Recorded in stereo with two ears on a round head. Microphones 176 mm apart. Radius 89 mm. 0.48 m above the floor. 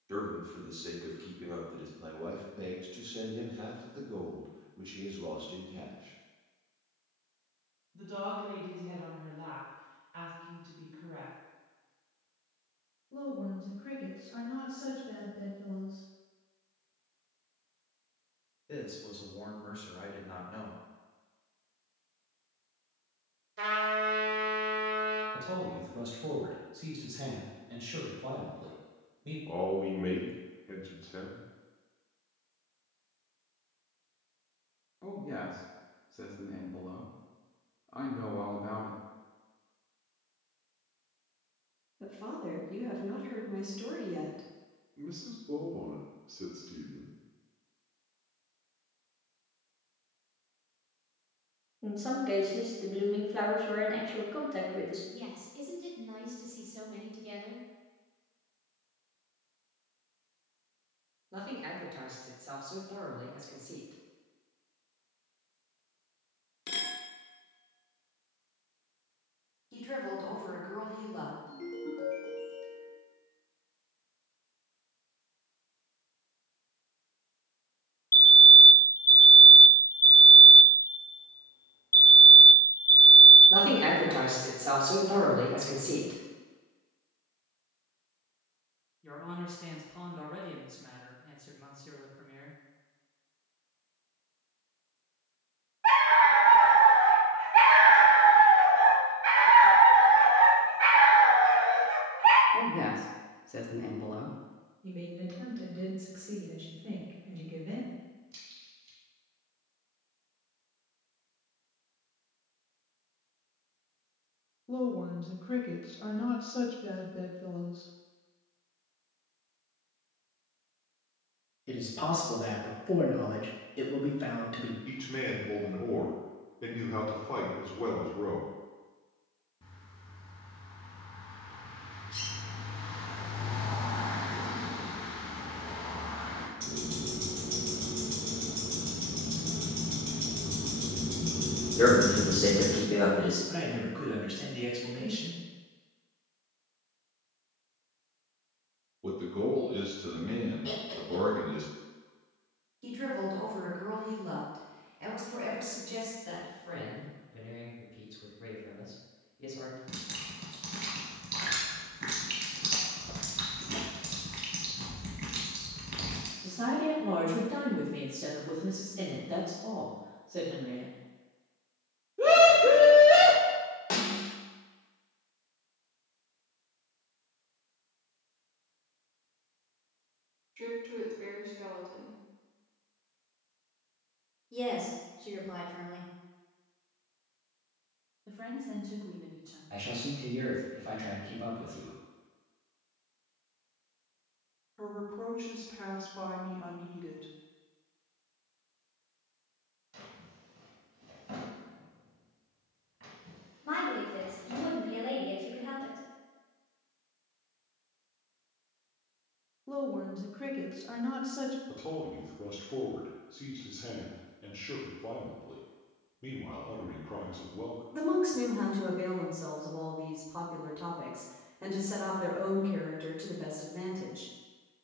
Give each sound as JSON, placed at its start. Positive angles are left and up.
{"t": 0.1, "sound": "a man speaking", "side_deg": -15, "distance_m": 1.1}
{"t": 2.0, "sound": "a man speaking", "side_deg": -25, "distance_m": 0.9}
{"t": 7.9, "sound": "a woman speaking", "side_deg": -60, "distance_m": 2.0}
{"t": 13.1, "sound": "a woman speaking", "side_deg": 55, "distance_m": 1.8}
{"t": 18.7, "sound": "a man speaking", "side_deg": 30, "distance_m": 1.3}
{"t": 23.6, "sound": "a trumpet", "side_deg": -50, "distance_m": 0.7}
{"t": 25.3, "sound": "a man speaking", "side_deg": -55, "distance_m": 1.9}
{"t": 29.5, "sound": "a man speaking", "side_deg": 15, "distance_m": 0.7}
{"t": 35.0, "sound": "a man speaking", "side_deg": 15, "distance_m": 0.7}
{"t": 42.0, "sound": "a woman speaking", "side_deg": -5, "distance_m": 1.0}
{"t": 45.0, "sound": "a man speaking", "side_deg": -40, "distance_m": 0.9}
{"t": 51.8, "sound": "a woman speaking", "side_deg": 0, "distance_m": 1.0}
{"t": 55.1, "sound": "a woman speaking", "side_deg": -30, "distance_m": 1.1}
{"t": 61.3, "sound": "a man speaking", "side_deg": -25, "distance_m": 1.2}
{"t": 66.7, "sound": "a clink", "side_deg": 50, "distance_m": 0.8}
{"t": 69.7, "sound": "a woman speaking", "side_deg": 20, "distance_m": 1.3}
{"t": 71.5, "sound": "a ringtone", "side_deg": 35, "distance_m": 0.9}
{"t": 78.1, "sound": "a fire alarm", "side_deg": 15, "distance_m": 2.0}
{"t": 83.5, "sound": "a man speaking", "side_deg": -25, "distance_m": 1.0}
{"t": 89.0, "sound": "a man speaking", "side_deg": 5, "distance_m": 0.7}
{"t": 95.8, "sound": "a dog barking", "side_deg": -75, "distance_m": 0.5}
{"t": 102.5, "sound": "a man speaking", "side_deg": 40, "distance_m": 0.8}
{"t": 104.8, "sound": "a woman speaking", "side_deg": -35, "distance_m": 1.4}
{"t": 108.3, "sound": "a crack", "side_deg": -75, "distance_m": 1.5}
{"t": 114.7, "sound": "a woman speaking", "side_deg": 30, "distance_m": 0.9}
{"t": 121.7, "sound": "a man speaking", "side_deg": 25, "distance_m": 0.7}
{"t": 124.8, "sound": "a man speaking", "side_deg": 25, "distance_m": 1.0}
{"t": 129.6, "sound": "a bird", "side_deg": 25, "distance_m": 0.9}
{"t": 136.6, "sound": "ticking", "side_deg": -40, "distance_m": 1.5}
{"t": 141.8, "sound": "a man speaking", "side_deg": 25, "distance_m": 1.2}
{"t": 143.5, "sound": "a man speaking", "side_deg": 0, "distance_m": 1.6}
{"t": 149.0, "sound": "a man speaking", "side_deg": -35, "distance_m": 1.5}
{"t": 150.6, "sound": "laughter", "side_deg": 50, "distance_m": 1.7}
{"t": 152.8, "sound": "a woman speaking", "side_deg": -55, "distance_m": 1.9}
{"t": 156.2, "sound": "a man speaking", "side_deg": 60, "distance_m": 1.9}
{"t": 159.9, "sound": "dripping", "side_deg": -55, "distance_m": 1.0}
{"t": 166.4, "sound": "a woman speaking", "side_deg": -30, "distance_m": 1.2}
{"t": 172.2, "sound": "a scream", "side_deg": -15, "distance_m": 0.7}
{"t": 173.9, "sound": "a snare drum", "side_deg": 40, "distance_m": 0.7}
{"t": 180.6, "sound": "a woman speaking", "side_deg": -40, "distance_m": 1.5}
{"t": 184.5, "sound": "a woman speaking", "side_deg": 5, "distance_m": 0.8}
{"t": 188.3, "sound": "a woman speaking", "side_deg": -20, "distance_m": 1.3}
{"t": 189.7, "sound": "a man speaking", "side_deg": -50, "distance_m": 2.0}
{"t": 194.8, "sound": "a woman speaking", "side_deg": 10, "distance_m": 0.9}
{"t": 199.9, "sound": "a drawer", "side_deg": -65, "distance_m": 1.3}
{"t": 203.6, "sound": "a woman speaking", "side_deg": 45, "distance_m": 2.0}
{"t": 209.7, "sound": "a woman speaking", "side_deg": 5, "distance_m": 0.8}
{"t": 211.7, "sound": "a man speaking", "side_deg": 20, "distance_m": 0.9}
{"t": 217.9, "sound": "a woman speaking", "side_deg": -10, "distance_m": 1.0}